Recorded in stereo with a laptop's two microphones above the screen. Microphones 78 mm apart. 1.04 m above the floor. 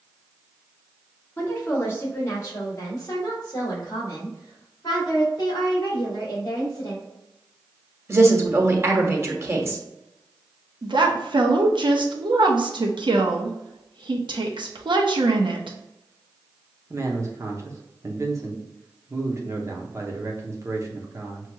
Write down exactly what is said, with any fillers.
Wonderful or supernatural events are not so uncommon. Rather, they are irregular in their incidence. Resistance would only aggravate your case. That fellow just loves to kill. He takes pleasure in it. The man was conscious, and Vincent, moved no doubt by the direct inspiration of God,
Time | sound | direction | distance
1.4 | a woman speaking | 20° left (ahead or behind) | 1.2 m
8.1 | a woman speaking | 30° right (ahead or behind) | 1.4 m
10.8 | a woman speaking | 75° right (ahead or behind) | 0.9 m
16.9 | a man speaking | 35° right (ahead or behind) | 0.8 m